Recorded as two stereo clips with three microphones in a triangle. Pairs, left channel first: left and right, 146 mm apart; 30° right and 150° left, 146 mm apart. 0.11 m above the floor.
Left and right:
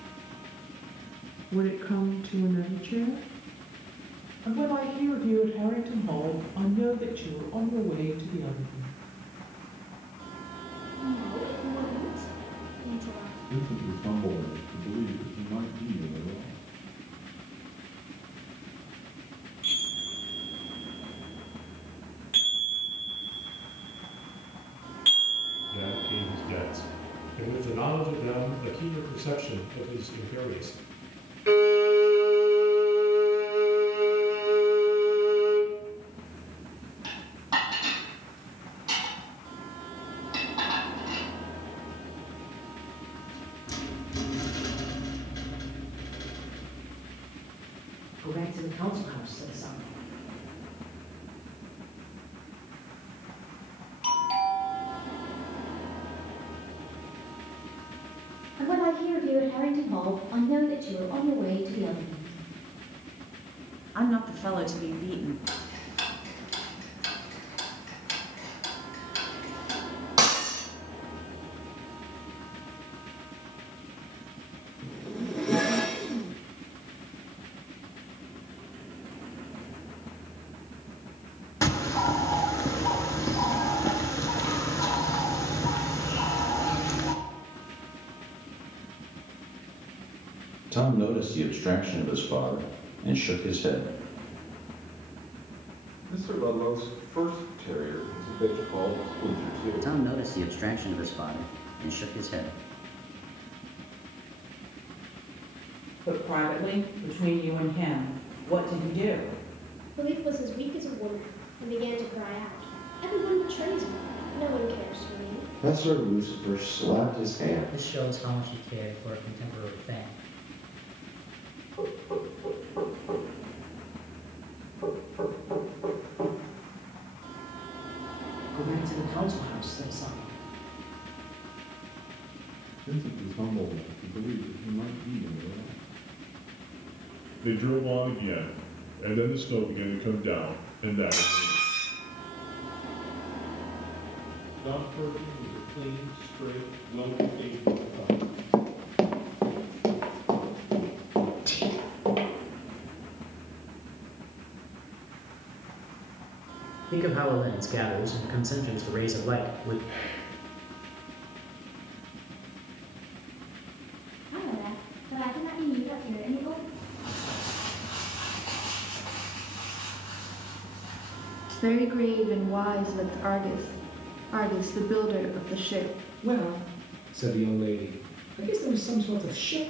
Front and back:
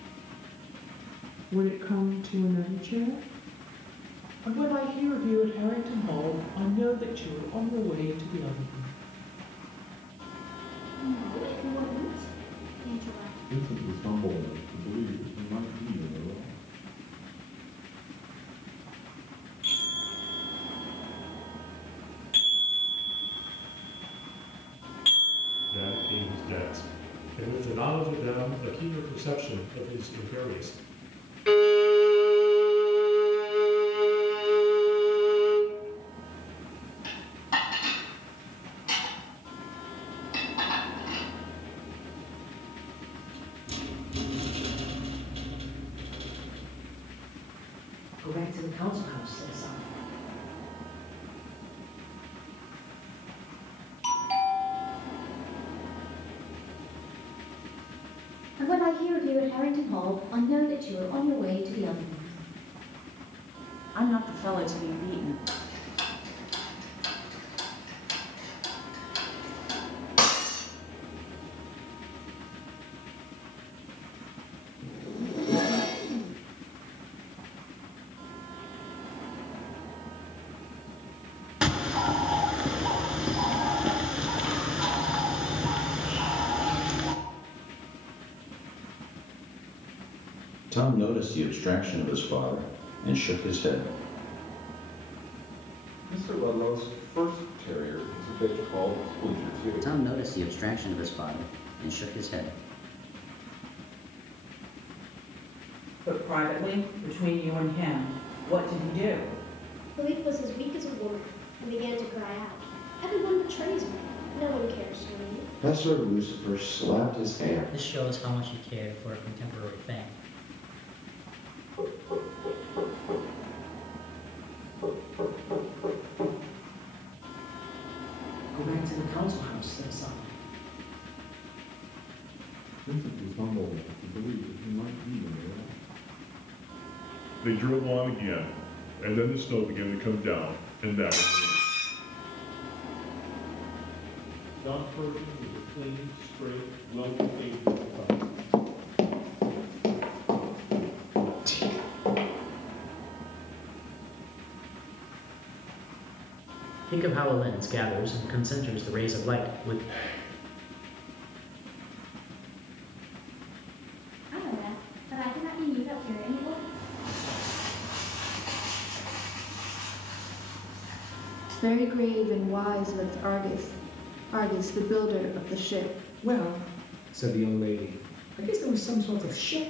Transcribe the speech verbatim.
Would it come to another chair? And when I hear of you at Harrington Hall, I know that you are on your way to the other room. No, it wouldn't, he interrupted. Isn't this humbleness to believe that you might be in the wrong? Dad paid his debts, and with the knowledge of them, a keener perception of his imperiousness. Go back to the council house, said son. And when I hear of you at Harrington Hall, I know that you are on your way to the other room. I'm not the fellow to be beaten. Tom noticed the abstraction of his father and shook his head. Mister Ludlow's first terrier was a bitch called Splinter, too. Tom noticed the abstraction of his father and shook his head. But privately, between you and him, what did he do? Philippe was as weak as a woman and began to cry out. Everyone betrays me. No one cares for me. Professor Lucifer slapped his hand. This shows how much he cared for a contemporary fan. Go back to the council house, said son. Vincent was humble enough to believe that he might be in the wrong. They drove on again, and then the snow began to come down, and that was it. John Pershing was a clean, straight, well-behaved fellow. Think of how a lens gathers and concenters the rays of light with... I know that, but I cannot be used up here any longer. It's very grave and wise with Argus. Argus, the builder of the ship. Well, said the young lady, I guess there was some sort of ship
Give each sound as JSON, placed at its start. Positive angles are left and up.
{"t": 1.5, "sound": "a woman speaking", "azimuth_deg": 160, "distance_m": 1.6}
{"t": 4.5, "sound": "a woman speaking", "azimuth_deg": -10, "distance_m": 3.0}
{"t": 11.0, "sound": "a woman speaking", "azimuth_deg": -20, "distance_m": 3.0}
{"t": 13.5, "sound": "a man speaking", "azimuth_deg": -15, "distance_m": 3.0}
{"t": 19.6, "sound": "a chime", "azimuth_deg": 15, "distance_m": 3.5}
{"t": 25.7, "sound": "a man speaking", "azimuth_deg": 115, "distance_m": 2.0}
{"t": 31.5, "sound": "a violin", "azimuth_deg": -130, "distance_m": 0.7}
{"t": 37.0, "sound": "dishes clattering", "azimuth_deg": -30, "distance_m": 3.0}
{"t": 43.1, "sound": "a rattle", "azimuth_deg": 140, "distance_m": 0.5}
{"t": 48.2, "sound": "a man speaking", "azimuth_deg": -15, "distance_m": 4.5}
{"t": 54.0, "sound": "a doorbell", "azimuth_deg": -50, "distance_m": 2.5}
{"t": 58.6, "sound": "a woman speaking", "azimuth_deg": -15, "distance_m": 4.0}
{"t": 64.0, "sound": "a woman speaking", "azimuth_deg": 5, "distance_m": 1.1}
{"t": 65.5, "sound": "ticking", "azimuth_deg": 25, "distance_m": 2.5}
{"t": 70.2, "sound": "breaking glass", "azimuth_deg": -25, "distance_m": 2.0}
{"t": 74.8, "sound": "a zipper", "azimuth_deg": 5, "distance_m": 0.6}
{"t": 81.6, "sound": "a bird", "azimuth_deg": 75, "distance_m": 0.6}
{"t": 90.7, "sound": "a man speaking", "azimuth_deg": -10, "distance_m": 2.5}
{"t": 96.1, "sound": "a man speaking", "azimuth_deg": -15, "distance_m": 4.5}
{"t": 99.8, "sound": "a man speaking", "azimuth_deg": -50, "distance_m": 1.1}
{"t": 106.1, "sound": "a woman speaking", "azimuth_deg": 40, "distance_m": 2.5}
{"t": 110.0, "sound": "a woman speaking", "azimuth_deg": -50, "distance_m": 2.5}
{"t": 115.6, "sound": "a man speaking", "azimuth_deg": -20, "distance_m": 2.5}
{"t": 117.7, "sound": "a man speaking", "azimuth_deg": -115, "distance_m": 1.3}
{"t": 121.8, "sound": "knocking", "azimuth_deg": 5, "distance_m": 4.0}
{"t": 128.5, "sound": "a man speaking", "azimuth_deg": -25, "distance_m": 3.0}
{"t": 132.9, "sound": "a man speaking", "azimuth_deg": -5, "distance_m": 1.9}
{"t": 137.4, "sound": "a man speaking", "azimuth_deg": -100, "distance_m": 1.4}
{"t": 141.1, "sound": "dishes clattering", "azimuth_deg": 25, "distance_m": 4.5}
{"t": 144.6, "sound": "a man speaking", "azimuth_deg": 35, "distance_m": 3.0}
{"t": 147.2, "sound": "running footsteps", "azimuth_deg": 100, "distance_m": 1.0}
{"t": 151.5, "sound": "whispering", "azimuth_deg": 135, "distance_m": 1.2}
{"t": 156.9, "sound": "a man speaking", "azimuth_deg": -95, "distance_m": 1.3}
{"t": 159.9, "sound": "whispering", "azimuth_deg": 5, "distance_m": 3.5}
{"t": 164.3, "sound": "a woman speaking", "azimuth_deg": 70, "distance_m": 2.0}
{"t": 166.7, "sound": "crumpling", "azimuth_deg": 35, "distance_m": 3.0}
{"t": 171.6, "sound": "a woman speaking", "azimuth_deg": -25, "distance_m": 1.2}
{"t": 176.2, "sound": "a man speaking", "azimuth_deg": -75, "distance_m": 1.5}